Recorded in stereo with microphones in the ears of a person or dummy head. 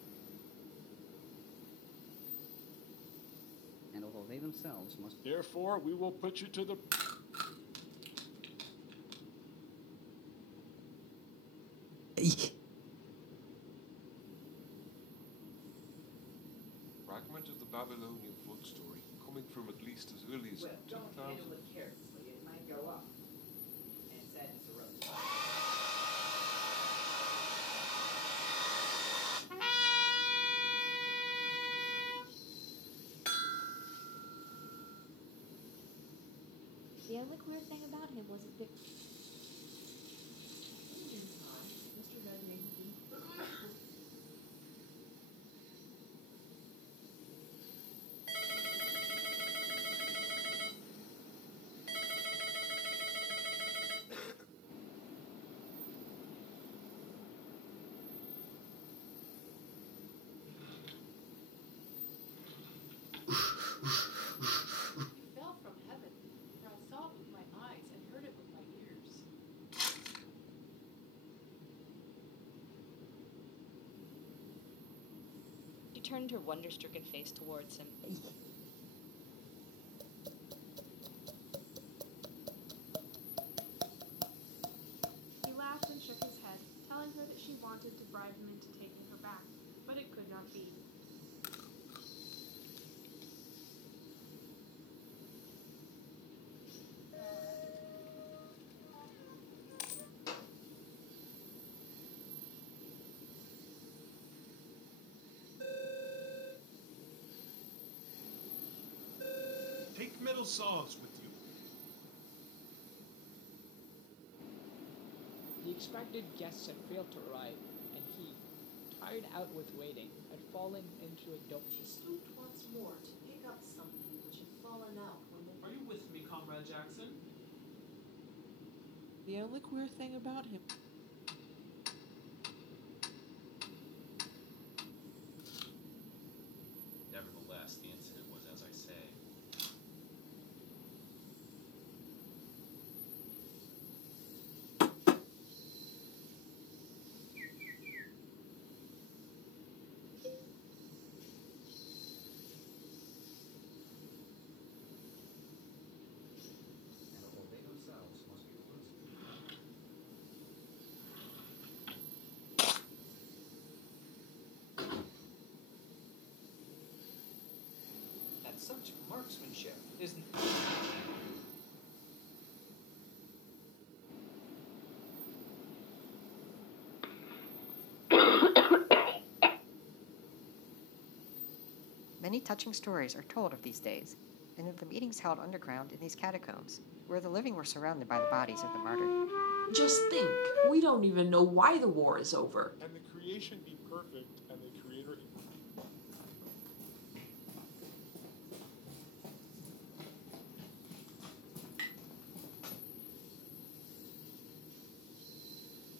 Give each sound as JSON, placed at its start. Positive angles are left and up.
{"t": 3.9, "sound": "a man speaking", "side_deg": -5, "distance_m": 0.6}
{"t": 5.2, "sound": "a man speaking", "side_deg": 45, "distance_m": 0.8}
{"t": 6.9, "sound": "chewing", "side_deg": -70, "distance_m": 1.8}
{"t": 12.2, "sound": "breathing", "side_deg": -70, "distance_m": 0.5}
{"t": 17.1, "sound": "a man speaking", "side_deg": 0, "distance_m": 1.9}
{"t": 20.6, "sound": "a man speaking", "side_deg": -65, "distance_m": 5.5}
{"t": 25.0, "sound": "a hair dryer", "side_deg": -30, "distance_m": 3.0}
{"t": 29.5, "sound": "a trumpet", "side_deg": 0, "distance_m": 1.9}
{"t": 33.2, "sound": "a chime", "side_deg": 10, "distance_m": 5.5}
{"t": 37.1, "sound": "a woman speaking", "side_deg": -30, "distance_m": 0.9}
{"t": 38.8, "sound": "a running tap", "side_deg": -70, "distance_m": 5.0}
{"t": 40.9, "sound": "a woman speaking", "side_deg": -60, "distance_m": 2.0}
{"t": 43.1, "sound": "a sneeze", "side_deg": -30, "distance_m": 4.0}
{"t": 48.3, "sound": "a ringtone", "side_deg": -50, "distance_m": 1.4}
{"t": 54.1, "sound": "a cough", "side_deg": 10, "distance_m": 1.2}
{"t": 60.4, "sound": "a drawer", "side_deg": -55, "distance_m": 2.0}
{"t": 63.3, "sound": "breathing", "side_deg": -55, "distance_m": 2.5}
{"t": 65.1, "sound": "a woman speaking", "side_deg": 5, "distance_m": 4.0}
{"t": 69.7, "sound": "crumpling", "side_deg": 0, "distance_m": 6.5}
{"t": 76.0, "sound": "a woman speaking", "side_deg": 40, "distance_m": 0.9}
{"t": 78.0, "sound": "breathing", "side_deg": -15, "distance_m": 0.8}
{"t": 80.0, "sound": "tapping", "side_deg": -20, "distance_m": 0.6}
{"t": 85.5, "sound": "a woman speaking", "side_deg": -75, "distance_m": 0.7}
{"t": 91.4, "sound": "chewing", "side_deg": 20, "distance_m": 0.7}
{"t": 97.1, "sound": "a dropped coin", "side_deg": 50, "distance_m": 1.4}
{"t": 100.3, "sound": "a gunshot", "side_deg": 25, "distance_m": 2.5}
{"t": 105.6, "sound": "a phone ringing", "side_deg": -65, "distance_m": 2.5}
{"t": 110.0, "sound": "a man speaking", "side_deg": -55, "distance_m": 1.2}
{"t": 115.6, "sound": "a man speaking", "side_deg": 30, "distance_m": 0.6}
{"t": 121.7, "sound": "a woman speaking", "side_deg": -65, "distance_m": 6.0}
{"t": 125.6, "sound": "a woman speaking", "side_deg": -55, "distance_m": 3.5}
{"t": 129.2, "sound": "a woman speaking", "side_deg": -35, "distance_m": 0.5}
{"t": 130.7, "sound": "ticking", "side_deg": 50, "distance_m": 0.7}
{"t": 135.4, "sound": "chewing", "side_deg": 25, "distance_m": 1.2}
{"t": 137.1, "sound": "a man speaking", "side_deg": 10, "distance_m": 6.0}
{"t": 139.5, "sound": "a camera shutter", "side_deg": -30, "distance_m": 1.3}
{"t": 144.8, "sound": "tapping", "side_deg": 65, "distance_m": 0.6}
{"t": 147.3, "sound": "a bird", "side_deg": 0, "distance_m": 6.0}
{"t": 150.2, "sound": "a cowbell", "side_deg": -25, "distance_m": 2.5}
{"t": 157.1, "sound": "a man speaking", "side_deg": -60, "distance_m": 6.5}
{"t": 159.0, "sound": "a drawer", "side_deg": -65, "distance_m": 6.5}
{"t": 162.6, "sound": "crushing", "side_deg": 40, "distance_m": 0.7}
{"t": 164.8, "sound": "a thud", "side_deg": -20, "distance_m": 2.0}
{"t": 168.4, "sound": "a man speaking", "side_deg": 40, "distance_m": 2.0}
{"t": 170.3, "sound": "a gunshot", "side_deg": -75, "distance_m": 4.0}
{"t": 177.0, "sound": "a cough", "side_deg": 25, "distance_m": 1.2}
{"t": 182.2, "sound": "a man speaking", "side_deg": 50, "distance_m": 0.5}
{"t": 188.1, "sound": "a flute", "side_deg": 10, "distance_m": 1.2}
{"t": 189.7, "sound": "a woman speaking", "side_deg": -75, "distance_m": 1.3}
{"t": 192.8, "sound": "a man speaking", "side_deg": 30, "distance_m": 1.1}
{"t": 195.3, "sound": "footsteps", "side_deg": -55, "distance_m": 3.5}
{"t": 201.8, "sound": "tapping", "side_deg": -60, "distance_m": 2.5}